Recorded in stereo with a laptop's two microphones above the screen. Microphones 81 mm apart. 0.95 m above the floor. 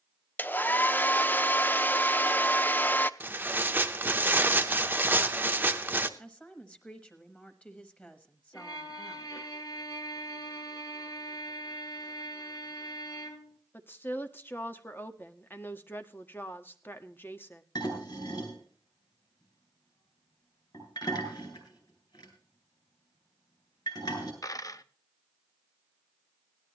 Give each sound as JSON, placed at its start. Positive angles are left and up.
{"t": 0.4, "sound": "a hair dryer", "side_deg": 25, "distance_m": 0.5}
{"t": 3.2, "sound": "tearing paper", "side_deg": -25, "distance_m": 0.7}
{"t": 6.2, "sound": "a woman speaking", "side_deg": 15, "distance_m": 1.3}
{"t": 8.5, "sound": "a violin", "side_deg": 50, "distance_m": 2.5}
{"t": 13.7, "sound": "a woman speaking", "side_deg": 25, "distance_m": 1.3}
{"t": 17.8, "sound": "dishes clattering", "side_deg": 60, "distance_m": 4.0}
{"t": 24.4, "sound": "a dropped coin", "side_deg": 45, "distance_m": 0.5}